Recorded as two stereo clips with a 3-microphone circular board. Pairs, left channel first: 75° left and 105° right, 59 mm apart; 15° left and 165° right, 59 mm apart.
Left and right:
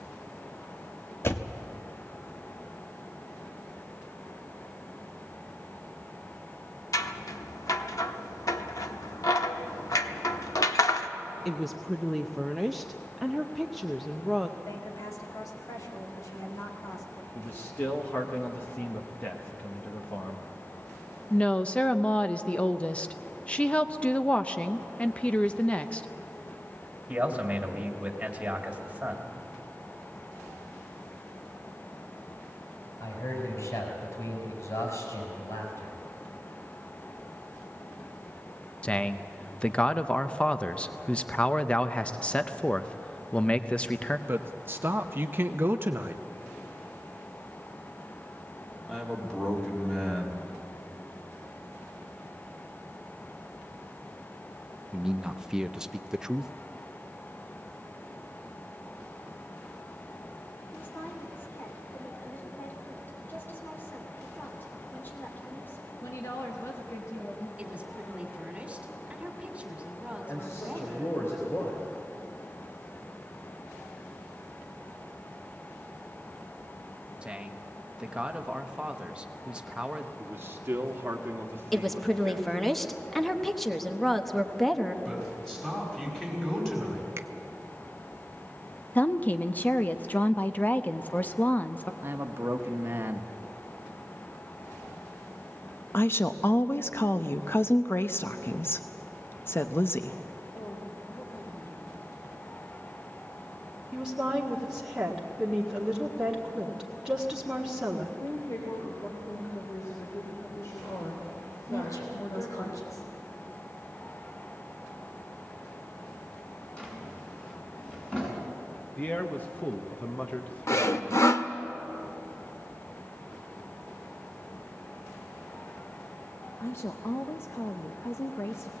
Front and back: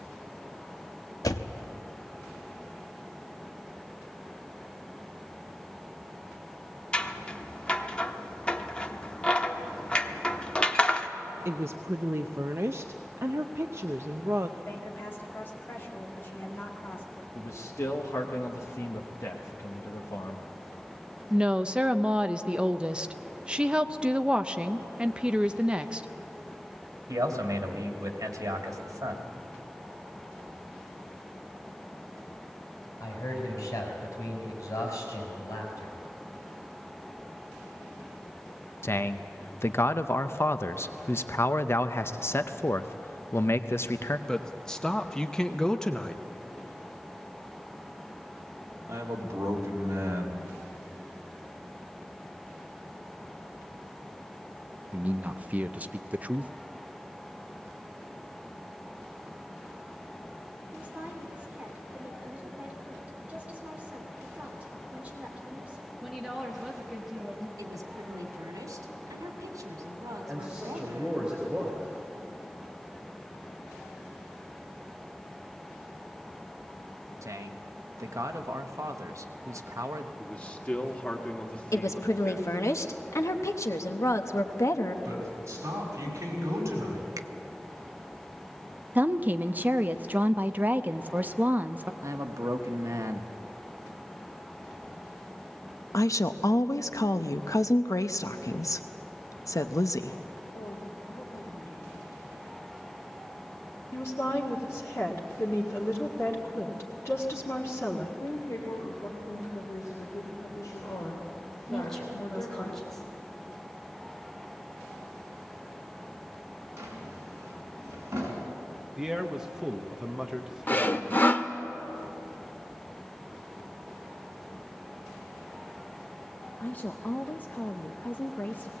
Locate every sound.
1.2 s a door slam: 25° left, 0.8 m
6.9 s scissors: 85° left, 0.9 m
11.4 s a woman speaking: 165° left, 0.6 m
14.6 s a woman speaking: 65° left, 2.5 m
17.4 s a man speaking: 30° left, 1.4 m
21.3 s a woman speaking: 130° left, 0.7 m
27.1 s a man speaking: 170° right, 2.5 m
33.0 s a man speaking: 45° left, 5 m
38.8 s a man speaking: 15° left, 0.6 m
44.3 s a man speaking: 60° right, 0.8 m
48.9 s a man speaking: 150° left, 3 m
54.9 s a man speaking: 170° right, 0.6 m
60.7 s a woman speaking: 130° left, 3 m
66.0 s a woman speaking: 105° left, 1.6 m
67.6 s a woman speaking: 175° right, 2.5 m
70.3 s a man speaking: 120° left, 3 m
77.2 s a man speaking: 175° right, 1.2 m
80.2 s a man speaking: 55° right, 1.7 m
81.7 s a woman speaking: 10° right, 1.2 m
85.0 s a man speaking: 155° left, 6 m
87.2 s a finger snap: 150° right, 0.8 m
89.0 s a woman speaking: 135° left, 0.7 m
92.0 s a man speaking: 145° right, 1.2 m
95.9 s a woman speaking: 30° left, 0.8 m
100.5 s a woman speaking: 40° left, 3 m
103.9 s a woman speaking: 30° right, 1.7 m
108.2 s a woman speaking: 40° left, 3 m
111.7 s a woman speaking: 100° left, 5 m
116.8 s a drawer: 150° left, 5 m
119.0 s a man speaking: 120° left, 1.1 m
120.7 s sawing: 65° left, 0.8 m
126.6 s a woman speaking: 60° left, 0.7 m